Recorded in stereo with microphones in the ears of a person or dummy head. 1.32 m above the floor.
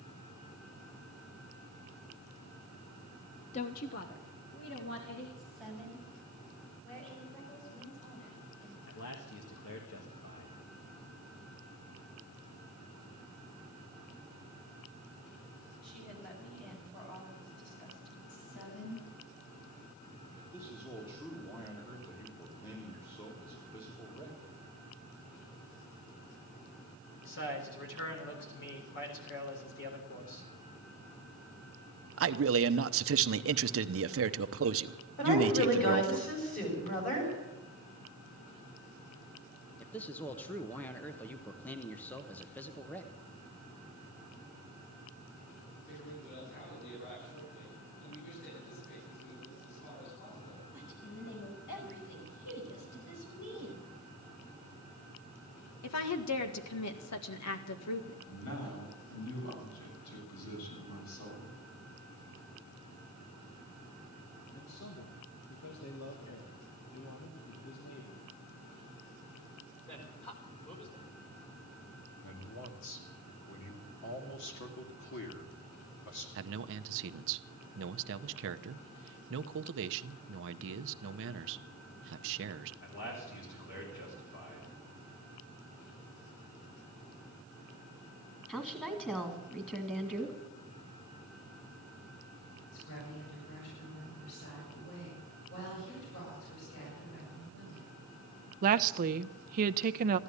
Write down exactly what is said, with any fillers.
Don't you bother. We don't want it. Seven. Where is Freckles' wings on it? At last he is declared justified. She had let me in for all of this disgusting. Seven. If this is all true, why on earth are you proclaiming yourself as a physical wreck? Besides, to return looks to me quite as perilous as the other course. I really am not sufficiently interested in the affair to oppose you. But you may take really the girl for... soon, brother. If this is all true, why on earth are you proclaiming yourself as a physical wreck? What in the name of everything hideous did this mean? If I had dared to commit such an act of rudeness... Now, a new object took possession of my soul. And some, because they love Eric, they wanted to be his neighbor. Then, ha, what was that? And once, when you almost struggled clear... Have no antecedents, no established character, no cultivation, no ideas, no manners. Have shares. At last he is declared justified. How should I tell? Returned Andrew. Scrappy underbrush grew on either side of the way, while huge rocks were scattered around the room. Lastly, he had taken up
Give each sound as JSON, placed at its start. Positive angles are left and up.
{"t": 3.5, "sound": "a woman speaking", "side_deg": 30, "distance_m": 0.6}
{"t": 5.4, "sound": "a woman speaking", "side_deg": 15, "distance_m": 3.0}
{"t": 6.8, "sound": "a woman speaking", "side_deg": 35, "distance_m": 7.0}
{"t": 8.9, "sound": "a man speaking", "side_deg": 65, "distance_m": 1.7}
{"t": 15.8, "sound": "a woman speaking", "side_deg": 45, "distance_m": 6.0}
{"t": 18.3, "sound": "a woman speaking", "side_deg": 65, "distance_m": 9.5}
{"t": 20.4, "sound": "a man speaking", "side_deg": 25, "distance_m": 2.5}
{"t": 27.2, "sound": "a man speaking", "side_deg": 60, "distance_m": 4.0}
{"t": 32.2, "sound": "a man speaking", "side_deg": -70, "distance_m": 0.8}
{"t": 35.2, "sound": "a woman speaking", "side_deg": 40, "distance_m": 6.5}
{"t": 39.8, "sound": "a man speaking", "side_deg": 5, "distance_m": 0.9}
{"t": 45.9, "sound": "a man speaking", "side_deg": 65, "distance_m": 9.0}
{"t": 50.7, "sound": "a woman speaking", "side_deg": 60, "distance_m": 6.0}
{"t": 55.8, "sound": "a woman speaking", "side_deg": 75, "distance_m": 1.7}
{"t": 58.3, "sound": "a man speaking", "side_deg": 75, "distance_m": 7.0}
{"t": 64.5, "sound": "a man speaking", "side_deg": 75, "distance_m": 1.8}
{"t": 69.9, "sound": "a man speaking", "side_deg": 35, "distance_m": 5.5}
{"t": 72.2, "sound": "a man speaking", "side_deg": 60, "distance_m": 2.5}
{"t": 76.3, "sound": "a man speaking", "side_deg": -70, "distance_m": 0.7}
{"t": 82.8, "sound": "a man speaking", "side_deg": 60, "distance_m": 7.0}
{"t": 88.5, "sound": "a woman speaking", "side_deg": 5, "distance_m": 2.5}
{"t": 92.7, "sound": "a woman speaking", "side_deg": 60, "distance_m": 8.5}
{"t": 98.6, "sound": "a woman speaking", "side_deg": -50, "distance_m": 0.7}